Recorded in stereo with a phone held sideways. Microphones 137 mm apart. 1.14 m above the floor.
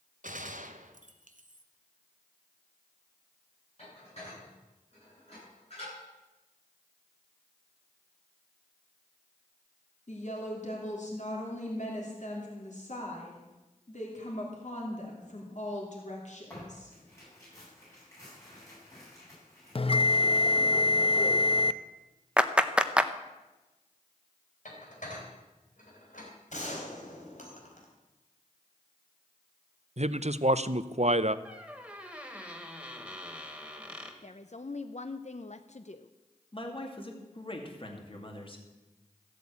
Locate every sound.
0.2 s a gunshot: 70° right (ahead or behind), 1.0 m
3.8 s dishes clattering: 45° left (ahead or behind), 10 m
10.1 s a woman speaking: 60° left (ahead or behind), 3 m
16.5 s tearing paper: 20° left (ahead or behind), 8 m
19.8 s a bell: 45° left (ahead or behind), 0.5 m
22.4 s a clap: 5° right (ahead or behind), 0.7 m
24.6 s dishes clattering: 70° left (ahead or behind), 3.5 m
26.5 s a gunshot: 60° left (ahead or behind), 3.5 m
30.0 s a man speaking: 55° right (ahead or behind), 0.6 m
31.4 s a squeak: 10° right (ahead or behind), 1.5 m
34.2 s a woman speaking: 55° left (ahead or behind), 0.6 m
36.5 s a man speaking: 40° left (ahead or behind), 2.5 m